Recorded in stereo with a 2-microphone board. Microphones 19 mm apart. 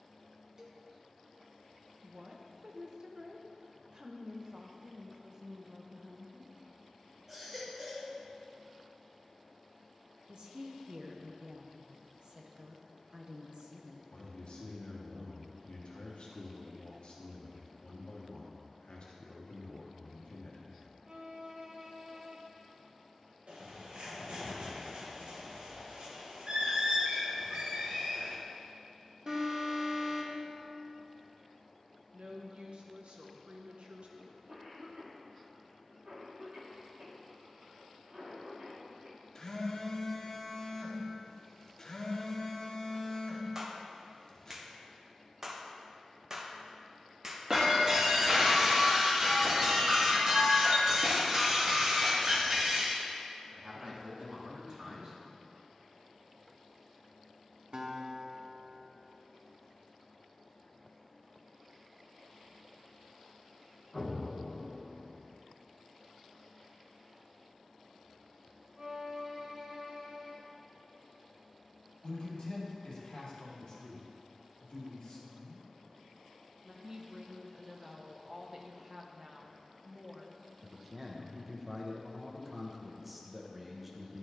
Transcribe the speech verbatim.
"What?" said Mister Bird, coming in softly and closing the door behind him. "Is he here again?" said Philip. "I do not see him." "When we say no one, the entire school will walk slowly, one by one, past the open door and leak an edge." "No useless or premature speech." Haven't I told them a hundred times? When contempt is cast on the tree, do we swing? "Let me bring you a devour all that you have now, more." "We can. We can fight it all the conflicts that rage within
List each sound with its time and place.
0.6 s a cowbell: 20° right (ahead or behind), 0.8 m
2.0 s a woman speaking: 40° right (ahead or behind), 0.7 m
7.3 s a baby crying: 10° right (ahead or behind), 1.8 m
10.3 s a woman speaking: 50° right (ahead or behind), 0.8 m
14.1 s a man speaking: 65° left (ahead or behind), 1.2 m
21.1 s a violin: 60° right (ahead or behind), 0.8 m
23.5 s a bird: 65° right (ahead or behind), 1.4 m
29.3 s an alarm: 30° right (ahead or behind), 1.0 m
32.1 s a woman speaking: 65° right (ahead or behind), 0.9 m
34.2 s a cough: 55° right (ahead or behind), 2.5 m
39.4 s a phone buzzing: 30° left (ahead or behind), 0.8 m
43.5 s a clap: 20° right (ahead or behind), 0.8 m
47.5 s breaking glass: 25° right (ahead or behind), 1.1 m
53.5 s a man speaking: 30° right (ahead or behind), 2 m
57.7 s a guitar: 50° right (ahead or behind), 0.8 m
63.9 s an explosion: 20° left (ahead or behind), 1.0 m
68.8 s a violin: 40° right (ahead or behind), 1.2 m
72.0 s a man speaking: 45° left (ahead or behind), 2.5 m
76.6 s a woman speaking: 15° right (ahead or behind), 0.9 m
80.6 s a man speaking: 10° right (ahead or behind), 0.9 m